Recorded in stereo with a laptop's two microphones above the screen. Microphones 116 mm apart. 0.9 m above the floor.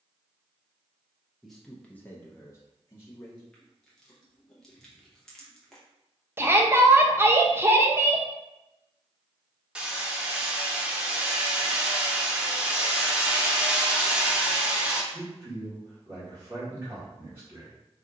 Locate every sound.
1.4 s a man speaking: centre (ahead or behind), 0.8 m; by 3.4 s 30° left (ahead or behind), 1.0 m
3.5 s crushing: 5° left (ahead or behind), 0.8 m
6.4 s a shout: 20° right (ahead or behind), 0.5 m
9.8 s hammering: 10° right (ahead or behind), 0.6 m
15.1 s a man speaking: 25° right (ahead or behind), 1.7 m